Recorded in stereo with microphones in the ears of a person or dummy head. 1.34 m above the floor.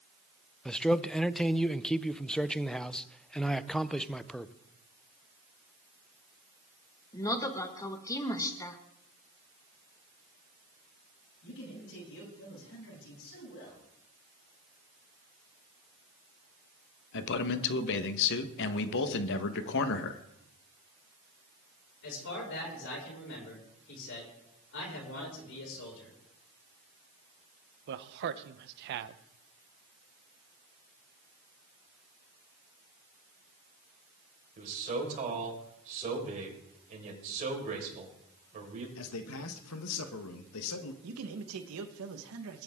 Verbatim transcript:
I strove to entertain you and keep you from searching the house, and I accomplished my purpose. 너도가 더욱이 맛있다. You can imitate Yoko's handwriting so well. I put him into a bathing suit, and we both endeavored to corner her. As far back as I can remember, he said, I have wanted to be a soldier. What a heart he must have. He was so tall, so big, and yet so graceful. A real As they passed from the supper room, they suddenly... You can imitate the old fellow's handwriting.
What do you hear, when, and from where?
0.7 s a man speaking: 5° left (ahead or behind), 0.6 m
7.1 s a woman speaking: 20° left (ahead or behind), 1.8 m
11.4 s a man speaking: 65° left (ahead or behind), 8.5 m
17.1 s a man speaking: 65° left (ahead or behind), 1.4 m
22.0 s a man speaking: 70° left (ahead or behind), 6 m
27.9 s a man speaking: 60° right (ahead or behind), 0.9 m
34.6 s a man speaking: 40° right (ahead or behind), 5 m
39.0 s a man speaking: 80° left, 1.3 m
41.0 s a man speaking: 75° right (ahead or behind), 1.4 m